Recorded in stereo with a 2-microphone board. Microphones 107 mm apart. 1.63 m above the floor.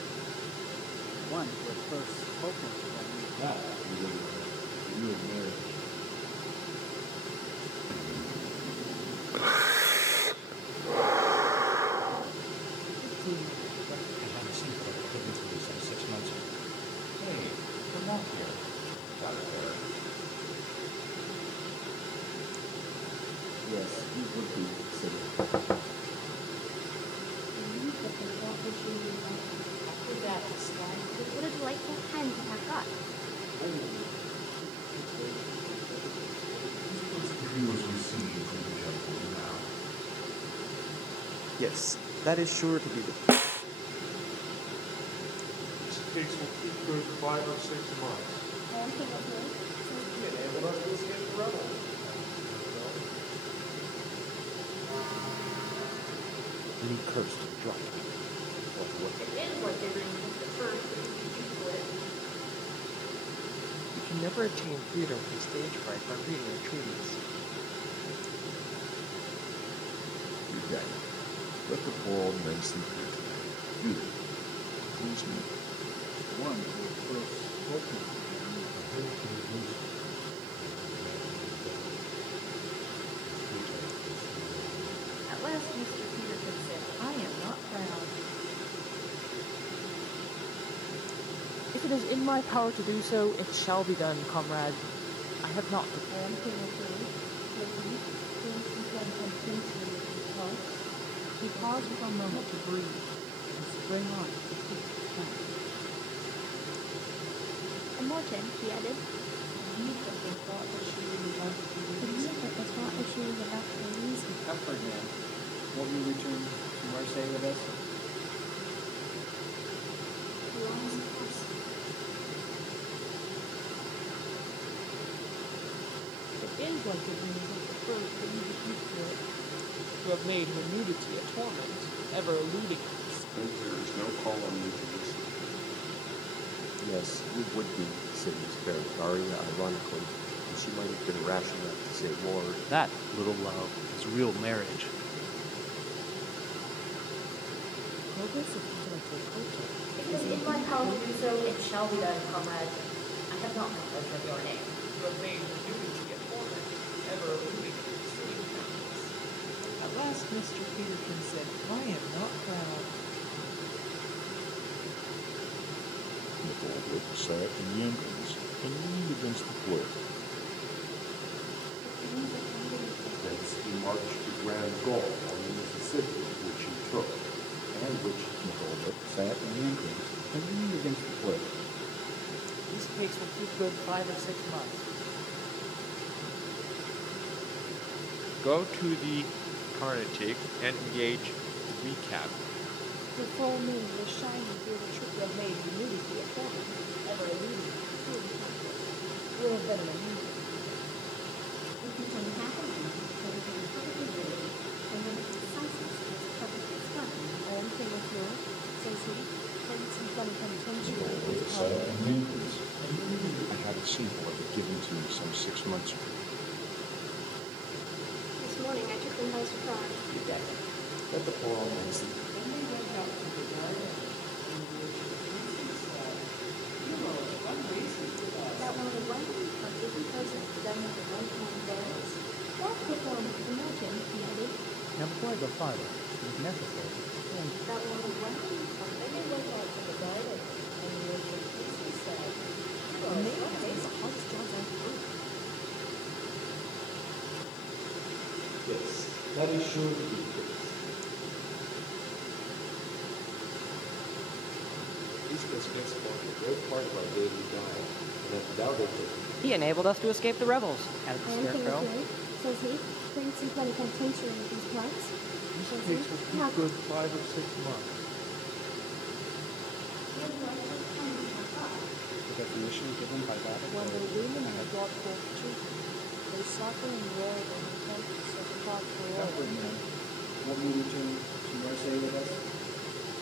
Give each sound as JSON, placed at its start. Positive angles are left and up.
{"t": 1.2, "sound": "a man speaking", "side_deg": 25, "distance_m": 0.6}
{"t": 3.4, "sound": "a man speaking", "side_deg": -70, "distance_m": 3.0}
{"t": 7.9, "sound": "breathing", "side_deg": -25, "distance_m": 0.6}
{"t": 12.9, "sound": "a man speaking", "side_deg": -85, "distance_m": 2.0}
{"t": 14.2, "sound": "a man speaking", "side_deg": -80, "distance_m": 7.0}
{"t": 17.2, "sound": "a man speaking", "side_deg": 55, "distance_m": 3.5}
{"t": 23.6, "sound": "a man speaking", "side_deg": -75, "distance_m": 3.0}
{"t": 25.4, "sound": "knocking", "side_deg": 20, "distance_m": 0.7}
{"t": 27.6, "sound": "a woman speaking", "side_deg": 60, "distance_m": 3.5}
{"t": 29.9, "sound": "a woman speaking", "side_deg": 80, "distance_m": 6.5}
{"t": 31.4, "sound": "a woman speaking", "side_deg": 10, "distance_m": 1.4}
{"t": 33.6, "sound": "a man speaking", "side_deg": -70, "distance_m": 4.0}
{"t": 36.9, "sound": "a man speaking", "side_deg": 20, "distance_m": 8.5}
{"t": 41.6, "sound": "a man speaking", "side_deg": -25, "distance_m": 0.9}
{"t": 43.3, "sound": "a snare drum", "side_deg": -20, "distance_m": 0.7}
{"t": 45.8, "sound": "a man speaking", "side_deg": 30, "distance_m": 5.5}
{"t": 48.7, "sound": "a woman speaking", "side_deg": 55, "distance_m": 5.5}
{"t": 50.1, "sound": "a man speaking", "side_deg": -25, "distance_m": 7.5}
{"t": 54.9, "sound": "an alarm", "side_deg": -35, "distance_m": 6.5}
{"t": 56.8, "sound": "a man speaking", "side_deg": -75, "distance_m": 1.2}
{"t": 59.2, "sound": "a woman speaking", "side_deg": 15, "distance_m": 7.0}
{"t": 64.0, "sound": "a man speaking", "side_deg": 10, "distance_m": 1.3}
{"t": 70.5, "sound": "a man speaking", "side_deg": 35, "distance_m": 2.0}
{"t": 76.2, "sound": "a man speaking", "side_deg": 55, "distance_m": 1.8}
{"t": 78.7, "sound": "a man speaking", "side_deg": -75, "distance_m": 8.5}
{"t": 85.3, "sound": "a woman speaking", "side_deg": -10, "distance_m": 3.5}
{"t": 91.7, "sound": "a woman speaking", "side_deg": 30, "distance_m": 0.5}
{"t": 96.1, "sound": "a woman speaking", "side_deg": 30, "distance_m": 3.5}
{"t": 101.4, "sound": "a woman speaking", "side_deg": -45, "distance_m": 1.7}
{"t": 108.0, "sound": "a woman speaking", "side_deg": -10, "distance_m": 0.7}
{"t": 109.5, "sound": "a woman speaking", "side_deg": -45, "distance_m": 4.0}
{"t": 112.0, "sound": "a woman speaking", "side_deg": -20, "distance_m": 2.0}
{"t": 114.5, "sound": "a man speaking", "side_deg": 10, "distance_m": 3.5}
{"t": 120.5, "sound": "a woman speaking", "side_deg": 75, "distance_m": 6.5}
{"t": 126.4, "sound": "a woman speaking", "side_deg": 65, "distance_m": 0.9}
{"t": 130.0, "sound": "a woman speaking", "side_deg": -50, "distance_m": 0.8}
{"t": 133.4, "sound": "a man speaking", "side_deg": 0, "distance_m": 4.0}
{"t": 136.8, "sound": "a man speaking", "side_deg": 30, "distance_m": 1.9}
{"t": 142.7, "sound": "a man speaking", "side_deg": 5, "distance_m": 0.7}
{"t": 148.0, "sound": "a woman speaking", "side_deg": -40, "distance_m": 1.3}
{"t": 150.0, "sound": "a woman speaking", "side_deg": 20, "distance_m": 6.5}
{"t": 155.0, "sound": "a woman speaking", "side_deg": 0, "distance_m": 7.0}
{"t": 159.8, "sound": "a woman speaking", "side_deg": 80, "distance_m": 2.0}
{"t": 166.4, "sound": "a man speaking", "side_deg": 60, "distance_m": 0.7}
{"t": 171.8, "sound": "a woman speaking", "side_deg": 80, "distance_m": 8.0}
{"t": 173.2, "sound": "a man speaking", "side_deg": 20, "distance_m": 4.5}
{"t": 178.4, "sound": "a man speaking", "side_deg": -20, "distance_m": 1.7}
{"t": 182.7, "sound": "a man speaking", "side_deg": -25, "distance_m": 2.0}
{"t": 188.4, "sound": "a man speaking", "side_deg": 0, "distance_m": 0.6}
{"t": 193.2, "sound": "a woman speaking", "side_deg": -80, "distance_m": 1.1}
{"t": 195.2, "sound": "a woman speaking", "side_deg": -50, "distance_m": 1.4}
{"t": 201.8, "sound": "a woman speaking", "side_deg": -15, "distance_m": 5.5}
{"t": 207.5, "sound": "a woman speaking", "side_deg": 50, "distance_m": 1.1}
{"t": 210.7, "sound": "a man speaking", "side_deg": 35, "distance_m": 8.5}
{"t": 213.5, "sound": "a man speaking", "side_deg": -55, "distance_m": 1.7}
{"t": 218.4, "sound": "a woman speaking", "side_deg": -5, "distance_m": 4.5}
{"t": 220.1, "sound": "a man speaking", "side_deg": 65, "distance_m": 5.0}
{"t": 222.3, "sound": "a woman speaking", "side_deg": 75, "distance_m": 10.0}
{"t": 228.6, "sound": "a woman speaking", "side_deg": -25, "distance_m": 6.0}
{"t": 233.5, "sound": "a woman speaking", "side_deg": -55, "distance_m": 3.0}
{"t": 235.0, "sound": "a man speaking", "side_deg": 25, "distance_m": 1.0}
{"t": 237.7, "sound": "a woman speaking", "side_deg": -10, "distance_m": 5.0}
{"t": 239.0, "sound": "a woman speaking", "side_deg": 60, "distance_m": 8.5}
{"t": 243.1, "sound": "a man speaking", "side_deg": 60, "distance_m": 1.9}
{"t": 248.7, "sound": "a man speaking", "side_deg": -65, "distance_m": 5.5}
{"t": 255.3, "sound": "a man speaking", "side_deg": 65, "distance_m": 5.0}
{"t": 259.4, "sound": "a man speaking", "side_deg": 10, "distance_m": 0.7}
{"t": 261.2, "sound": "a woman speaking", "side_deg": -55, "distance_m": 2.0}
{"t": 265.5, "sound": "a man speaking", "side_deg": -35, "distance_m": 1.4}
{"t": 270.1, "sound": "a woman speaking", "side_deg": 40, "distance_m": 8.5}
{"t": 272.3, "sound": "a man speaking", "side_deg": 80, "distance_m": 1.4}
{"t": 273.7, "sound": "a woman speaking", "side_deg": -50, "distance_m": 1.0}
{"t": 279.2, "sound": "a man speaking", "side_deg": 90, "distance_m": 3.0}